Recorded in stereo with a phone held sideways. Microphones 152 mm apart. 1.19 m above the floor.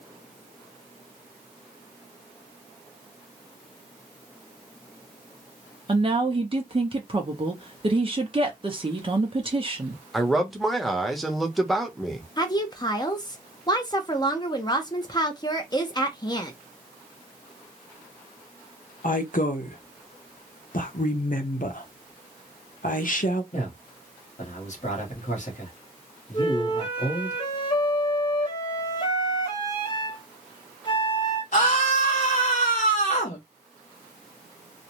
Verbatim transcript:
And now he did think it probable that he should get the seat on a petition. I rubbed my eyes and looked about me. Have you piles? Why suffer longer when Rossman's pile cure is at hand? I go, but remember, I shall... No, but I was brought up in Corsica. You are old...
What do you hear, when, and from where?
5.9 s a woman speaking: 35° right (ahead or behind), 0.6 m
10.1 s a man speaking: centre (ahead or behind), 0.7 m
12.4 s a woman speaking: 30° left (ahead or behind), 0.5 m
19.0 s a woman speaking: 65° left (ahead or behind), 0.7 m
23.5 s a man speaking: 55° left (ahead or behind), 1.3 m
26.3 s a flute: 30° left (ahead or behind), 0.9 m
31.5 s a scream: 55° left (ahead or behind), 0.6 m